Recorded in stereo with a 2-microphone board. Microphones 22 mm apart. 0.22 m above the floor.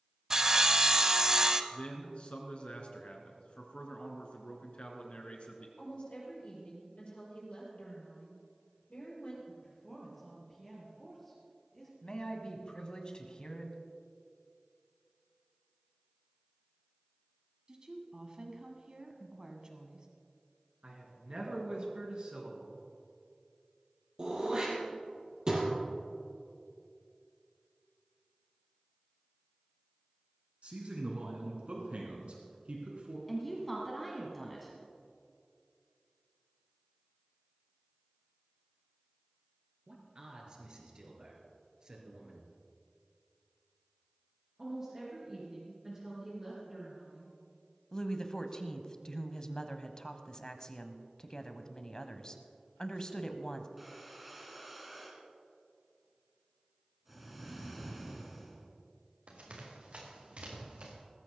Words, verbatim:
Then some disaster happens. For further onwards, the broken tablet narrates that the Almost every evening, until he left Durnmelling, Barry went a performance on the piano forte. Is May I be privileged to hear it? Did you often come here? Inquired Joyce. I have never whispered a syllable. seizing the violin with both hands, he put forth And you thought that I had done it. What odds, Missus Dilber? Said the woman. Almost every evening, until he left Durnmelling, Louis the Fourteenth, to whom his mother had taught this axiom, together with many others, understood at once.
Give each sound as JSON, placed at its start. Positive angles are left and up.
{"t": 0.3, "sound": "sawing", "side_deg": -25, "distance_m": 0.7}
{"t": 1.7, "sound": "a man speaking", "side_deg": 55, "distance_m": 2.5}
{"t": 5.8, "sound": "a woman speaking", "side_deg": 55, "distance_m": 5.5}
{"t": 9.5, "sound": "a woman speaking", "side_deg": 10, "distance_m": 4.5}
{"t": 12.0, "sound": "a man speaking", "side_deg": 40, "distance_m": 1.8}
{"t": 17.7, "sound": "a woman speaking", "side_deg": -35, "distance_m": 1.7}
{"t": 20.8, "sound": "a man speaking", "side_deg": -45, "distance_m": 4.0}
{"t": 24.2, "sound": "throat clearing", "side_deg": -35, "distance_m": 4.0}
{"t": 30.6, "sound": "a man speaking", "side_deg": -60, "distance_m": 2.5}
{"t": 33.3, "sound": "a woman speaking", "side_deg": 5, "distance_m": 1.8}
{"t": 39.9, "sound": "a man speaking", "side_deg": -35, "distance_m": 3.5}
{"t": 44.6, "sound": "a woman speaking", "side_deg": -25, "distance_m": 4.0}
{"t": 47.9, "sound": "a woman speaking", "side_deg": 30, "distance_m": 1.1}
{"t": 53.8, "sound": "breathing", "side_deg": -5, "distance_m": 2.5}
{"t": 59.3, "sound": "running footsteps", "side_deg": -55, "distance_m": 3.5}